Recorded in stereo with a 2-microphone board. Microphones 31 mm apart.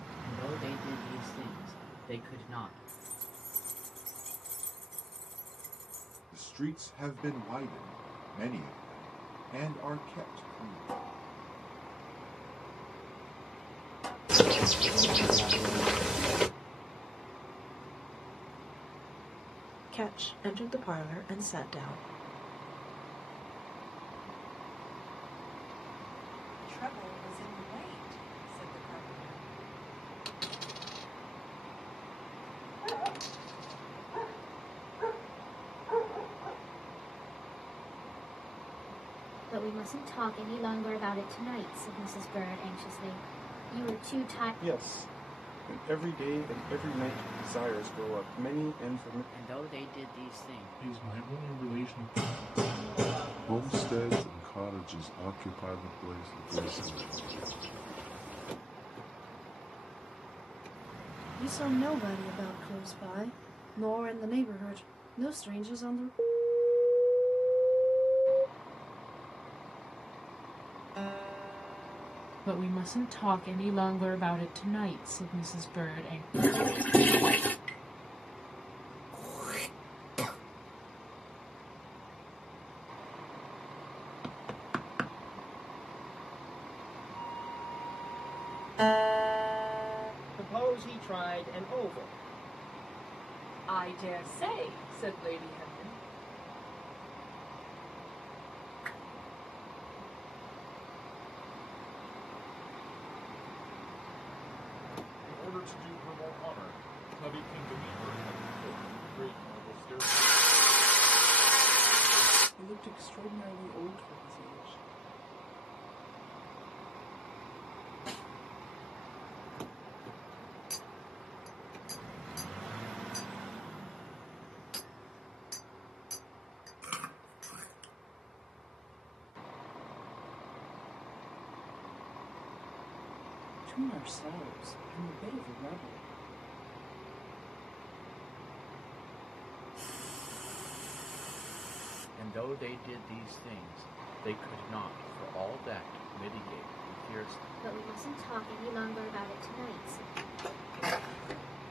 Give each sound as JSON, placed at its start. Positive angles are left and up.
{"t": 0.2, "sound": "a man speaking", "side_deg": -25, "distance_m": 1.6}
{"t": 2.9, "sound": "keys jangling", "side_deg": 5, "distance_m": 1.0}
{"t": 6.3, "sound": "a man speaking", "side_deg": -40, "distance_m": 0.7}
{"t": 10.9, "sound": "a cupboard door", "side_deg": 5, "distance_m": 1.1}
{"t": 14.3, "sound": "a bird", "side_deg": -20, "distance_m": 0.6}
{"t": 19.9, "sound": "a woman speaking", "side_deg": 40, "distance_m": 0.6}
{"t": 26.6, "sound": "a woman speaking", "side_deg": 0, "distance_m": 2.0}
{"t": 30.2, "sound": "a dropped coin", "side_deg": 5, "distance_m": 1.9}
{"t": 32.8, "sound": "a dog barking", "side_deg": 35, "distance_m": 1.5}
{"t": 39.5, "sound": "a woman speaking", "side_deg": 15, "distance_m": 1.8}
{"t": 44.6, "sound": "a man speaking", "side_deg": -60, "distance_m": 1.3}
{"t": 49.3, "sound": "a man speaking", "side_deg": 15, "distance_m": 0.5}
{"t": 50.8, "sound": "a man speaking", "side_deg": 25, "distance_m": 1.8}
{"t": 52.2, "sound": "hammering", "side_deg": -30, "distance_m": 0.9}
{"t": 53.5, "sound": "a man speaking", "side_deg": -20, "distance_m": 0.6}
{"t": 56.5, "sound": "a bird", "side_deg": -65, "distance_m": 1.1}
{"t": 61.4, "sound": "a woman speaking", "side_deg": -5, "distance_m": 1.0}
{"t": 66.2, "sound": "an alarm", "side_deg": -10, "distance_m": 0.6}
{"t": 71.0, "sound": "a guitar", "side_deg": -25, "distance_m": 0.6}
{"t": 72.5, "sound": "a woman speaking", "side_deg": 25, "distance_m": 0.8}
{"t": 76.3, "sound": "a toilet flushing", "side_deg": 60, "distance_m": 0.6}
{"t": 77.7, "sound": "tapping", "side_deg": 45, "distance_m": 1.4}
{"t": 79.1, "sound": "throat clearing", "side_deg": -10, "distance_m": 0.8}
{"t": 84.2, "sound": "knocking", "side_deg": -20, "distance_m": 0.7}
{"t": 87.1, "sound": "a flute", "side_deg": 40, "distance_m": 0.9}
{"t": 88.8, "sound": "a guitar", "side_deg": -25, "distance_m": 1.3}
{"t": 90.4, "sound": "a man speaking", "side_deg": 25, "distance_m": 1.2}
{"t": 93.7, "sound": "a woman speaking", "side_deg": 25, "distance_m": 1.7}
{"t": 98.8, "sound": "a whoosh", "side_deg": 30, "distance_m": 0.6}
{"t": 105.2, "sound": "a man speaking", "side_deg": 30, "distance_m": 1.0}
{"t": 110.0, "sound": "a drill", "side_deg": 50, "distance_m": 0.7}
{"t": 112.6, "sound": "a woman speaking", "side_deg": -15, "distance_m": 1.1}
{"t": 118.1, "sound": "a snare drum", "side_deg": 0, "distance_m": 1.8}
{"t": 120.7, "sound": "a clink", "side_deg": -5, "distance_m": 0.6}
{"t": 126.8, "sound": "chewing", "side_deg": -80, "distance_m": 0.5}
{"t": 133.6, "sound": "a woman speaking", "side_deg": -5, "distance_m": 1.2}
{"t": 139.8, "sound": "frying", "side_deg": -5, "distance_m": 2.0}
{"t": 142.2, "sound": "a man speaking", "side_deg": 50, "distance_m": 0.5}
{"t": 147.6, "sound": "a woman speaking", "side_deg": -30, "distance_m": 1.3}
{"t": 150.2, "sound": "a sneeze", "side_deg": -10, "distance_m": 1.0}